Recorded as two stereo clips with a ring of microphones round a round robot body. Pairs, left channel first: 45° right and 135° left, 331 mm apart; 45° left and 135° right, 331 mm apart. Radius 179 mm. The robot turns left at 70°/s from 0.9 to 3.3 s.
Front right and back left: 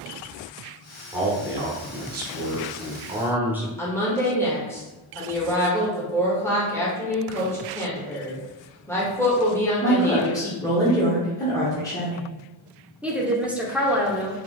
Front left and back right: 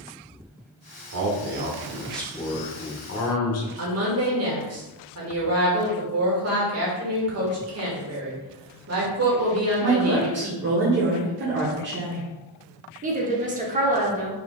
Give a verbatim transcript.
All the alternate sports and arms. On Monday next, on the arrival of the four o'clock afternoon coach at Canterbury, my foot will be on my knees. Roland York and Arthur Channing. Neither did Mister Carlisle know.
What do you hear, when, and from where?
1.1 s a man speaking: 155° right, 1.0 m; by 3.7 s 55° left, 1.0 m
3.8 s a woman speaking: 125° right, 1.5 m
9.8 s a woman speaking: 115° right, 1.1 m
13.0 s a woman speaking: 145° right, 0.8 m